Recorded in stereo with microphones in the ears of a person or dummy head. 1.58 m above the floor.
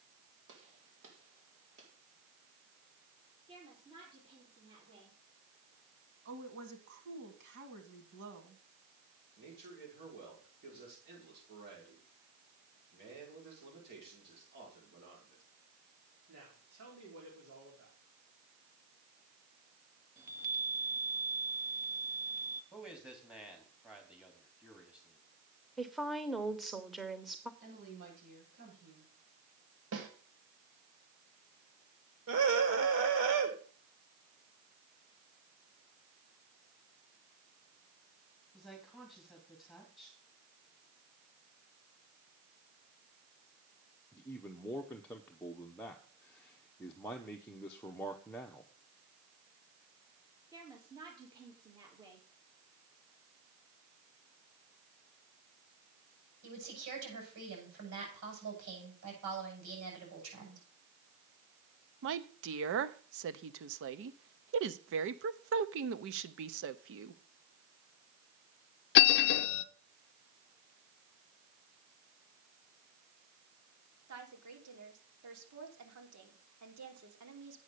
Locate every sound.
0.5 s a gunshot: 65° right (ahead or behind), 4 m
3.5 s a woman speaking: 30° right (ahead or behind), 4.5 m
6.2 s a woman speaking: 65° right (ahead or behind), 2.5 m
9.4 s a man speaking: 55° right (ahead or behind), 5 m
16.3 s a woman speaking: 85° right, 4 m
20.2 s a chime: 15° right (ahead or behind), 0.8 m
22.7 s a man speaking: centre (ahead or behind), 3 m
25.8 s a woman speaking: 5° left (ahead or behind), 0.9 m
27.6 s a woman speaking: 70° right (ahead or behind), 6 m
29.9 s a snare drum: 75° right (ahead or behind), 2.5 m
32.3 s a scream: 70° right (ahead or behind), 1.9 m
38.5 s a woman speaking: centre (ahead or behind), 3 m
44.1 s a man speaking: 10° left (ahead or behind), 0.8 m
50.5 s a woman speaking: 20° right (ahead or behind), 2.5 m
56.4 s a woman speaking: 85° right, 7 m
62.0 s a woman speaking: 65° right (ahead or behind), 0.7 m
69.0 s a bell: 55° left (ahead or behind), 0.5 m
74.1 s a woman speaking: 85° right, 2.5 m